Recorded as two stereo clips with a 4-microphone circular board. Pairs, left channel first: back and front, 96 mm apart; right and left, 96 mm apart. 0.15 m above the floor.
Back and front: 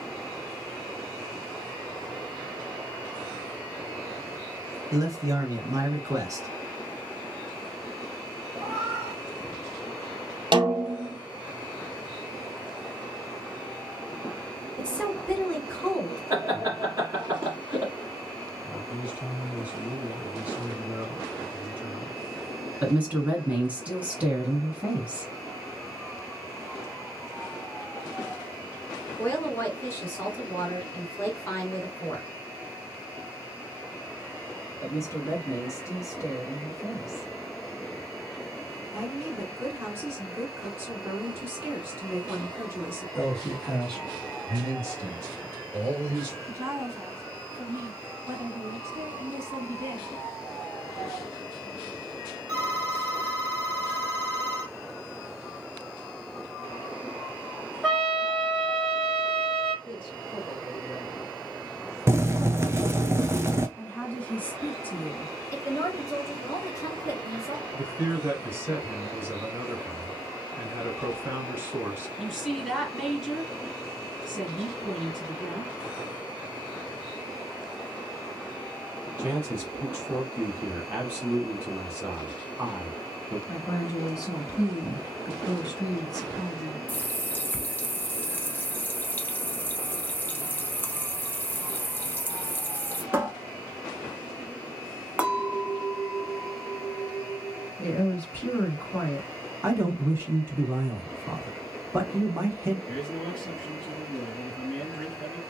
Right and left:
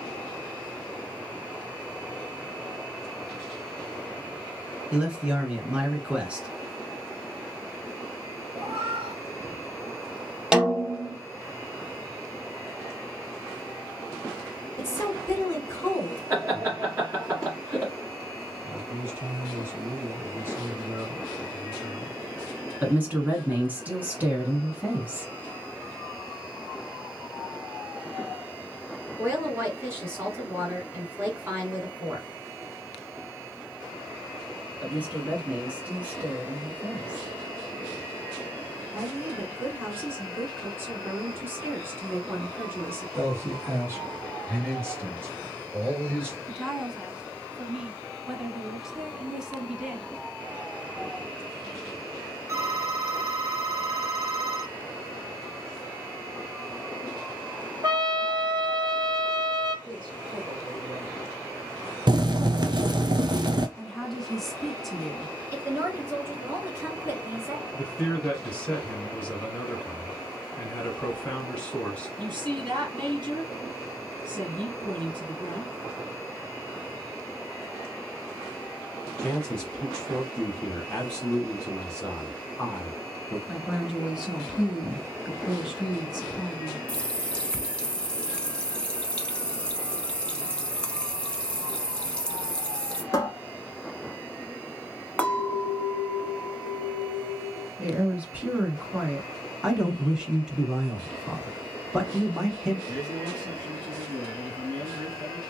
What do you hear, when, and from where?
4.9 s a man speaking: 20° left, 1.4 m
8.6 s a cat meowing: 80° left, 2 m
10.5 s a snare drum: 10° left, 0.9 m
14.8 s a woman speaking: 115° right, 1.5 m
16.3 s laughter: 45° left, 1.7 m
18.6 s a man speaking: 55° left, 1.6 m
22.8 s a woman speaking: 50° left, 1.2 m
29.2 s a woman speaking: 135° left, 2 m
34.8 s a woman speaking: 155° left, 1.4 m
38.9 s a woman speaking: 45° left, 1.9 m
43.1 s a man speaking: 110° left, 1.9 m
44.5 s a man speaking: 40° left, 2 m
46.5 s a woman speaking: 15° left, 1.1 m
52.5 s a phone ringing: 40° left, 1.7 m
57.8 s a trumpet: 95° left, 2 m
59.9 s a man speaking: 80° left, 2.5 m
62.1 s boiling: 60° left, 0.5 m
63.8 s a woman speaking: 175° right, 1.0 m
65.5 s a woman speaking: 140° left, 2.0 m
67.7 s a man speaking: 30° right, 1.3 m
72.2 s a woman speaking: 90° left, 2.5 m
79.2 s a man speaking: 35° right, 1.1 m
83.5 s a woman speaking: 165° left, 1.9 m
86.9 s a running tap: 150° right, 0.7 m
93.1 s a cupboard door: 60° right, 0.9 m
95.2 s a clink: 45° right, 0.7 m
97.8 s a woman speaking: 140° left, 1.4 m
99.6 s a man speaking: 20° left, 1.2 m
102.9 s a man speaking: 100° left, 2.5 m